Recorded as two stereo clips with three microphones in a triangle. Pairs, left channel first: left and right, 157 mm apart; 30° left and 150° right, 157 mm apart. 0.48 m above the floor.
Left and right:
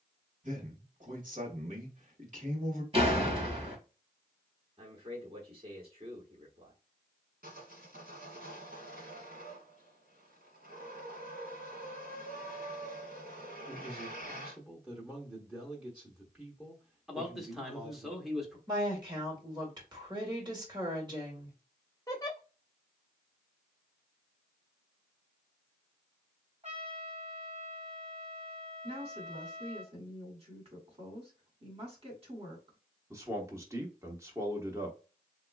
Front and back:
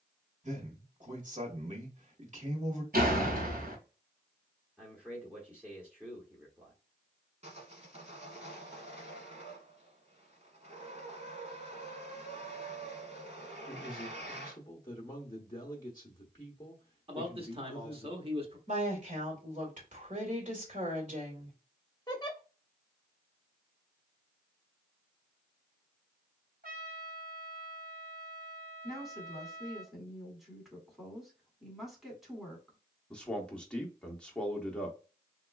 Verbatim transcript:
Then, quite suddenly, it came over. I'm afraid that what you say is true, he replied. Is it possible that among the delegates of the people they About can this be time other than... also, he was pro- My account looked pretty discouraging. "Now," said Leslie as the meal drew to a close, "we must get to work." The swamp was deep and swallowed it up.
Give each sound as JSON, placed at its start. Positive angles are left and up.
{"t": 0.4, "sound": "a man speaking", "azimuth_deg": -115, "distance_m": 1.6}
{"t": 2.9, "sound": "a door slam", "azimuth_deg": -140, "distance_m": 1.7}
{"t": 4.8, "sound": "a man speaking", "azimuth_deg": -75, "distance_m": 1.3}
{"t": 7.4, "sound": "sawing", "azimuth_deg": -105, "distance_m": 1.3}
{"t": 13.7, "sound": "a man speaking", "azimuth_deg": -15, "distance_m": 0.9}
{"t": 17.1, "sound": "a man speaking", "azimuth_deg": 180, "distance_m": 1.1}
{"t": 18.7, "sound": "a woman speaking", "azimuth_deg": -145, "distance_m": 1.9}
{"t": 22.1, "sound": "a giggle", "azimuth_deg": 55, "distance_m": 0.8}
{"t": 26.6, "sound": "a trumpet", "azimuth_deg": -135, "distance_m": 1.8}
{"t": 28.8, "sound": "a woman speaking", "azimuth_deg": -60, "distance_m": 1.6}
{"t": 33.1, "sound": "a man speaking", "azimuth_deg": -45, "distance_m": 0.9}